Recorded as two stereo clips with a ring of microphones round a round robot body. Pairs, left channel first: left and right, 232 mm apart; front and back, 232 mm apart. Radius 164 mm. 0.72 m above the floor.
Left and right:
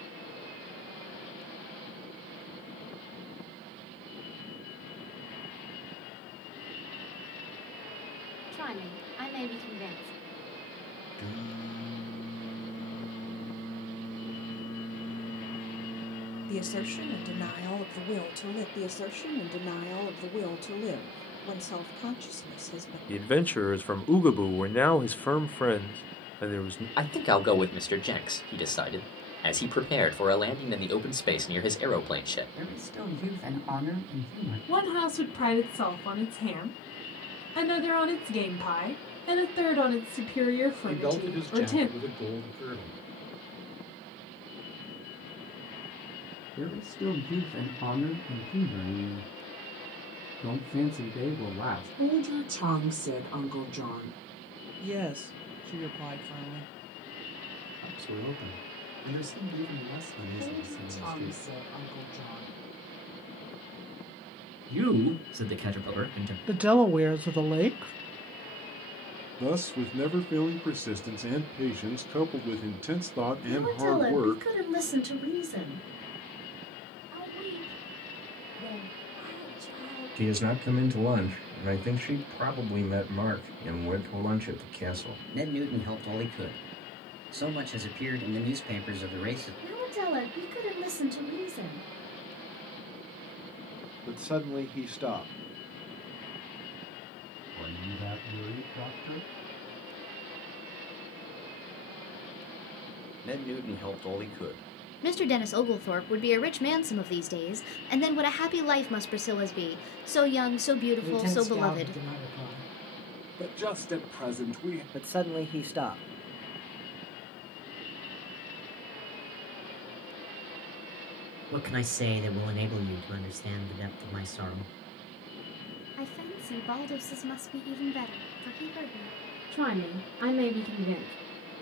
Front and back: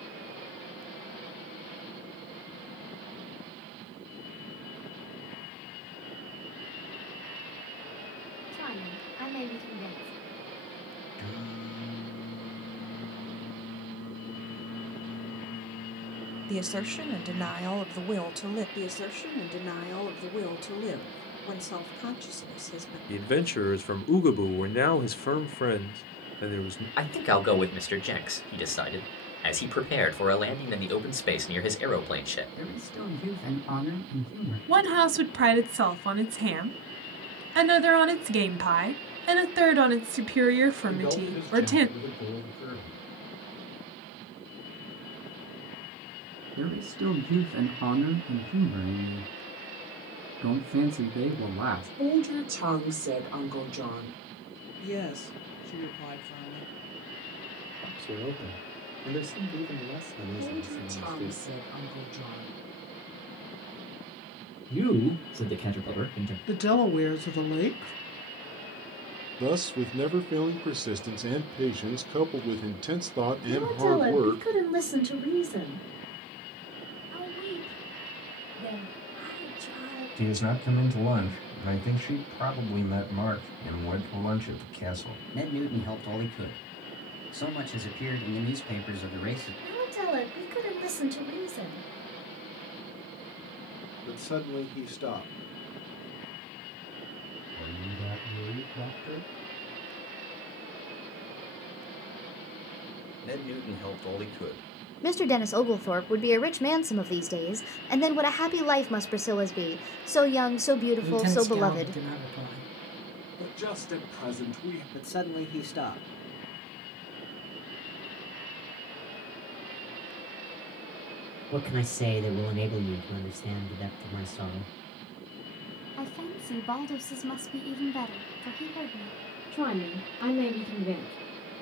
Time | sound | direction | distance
8.5 | a woman speaking | straight ahead | 1.9 m
11.2 | singing | 15° left | 1.5 m
16.5 | a woman speaking | 95° left | 0.6 m
18.8 | a woman speaking | 30° left | 0.7 m
23.1 | a man speaking | 10° left | 0.5 m
27.0 | a man speaking | 20° left | 1.2 m
32.5 | a man speaking | 10° right | 2 m
34.7 | a woman speaking | 160° left | 0.8 m
40.9 | a man speaking | straight ahead | 1.7 m
46.6 | a man speaking | 175° left | 1.1 m
52.0 | a woman speaking | 135° right | 1.4 m
54.8 | a woman speaking | 10° right | 0.7 m
57.8 | a man speaking | 105° right | 1.2 m
60.4 | a woman speaking | 170° right | 1.8 m
64.7 | a man speaking | 70° right | 1.1 m
66.5 | a woman speaking | 10° right | 0.7 m
69.4 | a man speaking | 155° right | 0.5 m
73.5 | a woman speaking | 110° right | 1.7 m
77.1 | a woman speaking | 165° right | 1.1 m
80.2 | a man speaking | 50° right | 1.6 m
85.3 | a man speaking | 55° right | 1.6 m
89.6 | a woman speaking | 145° right | 1.3 m
94.1 | a man speaking | 5° right | 1.1 m
97.6 | a man speaking | 120° right | 2 m
103.2 | a man speaking | 10° left | 1.1 m
105.0 | a woman speaking | 75° left | 0.5 m
111.0 | a man speaking | straight behind | 1.0 m
113.4 | a man speaking | 10° right | 1.5 m
114.9 | a man speaking | 10° right | 0.7 m
121.5 | a man speaking | 65° right | 1.2 m
126.0 | a woman speaking | 65° left | 0.9 m
129.5 | a woman speaking | 70° right | 1.0 m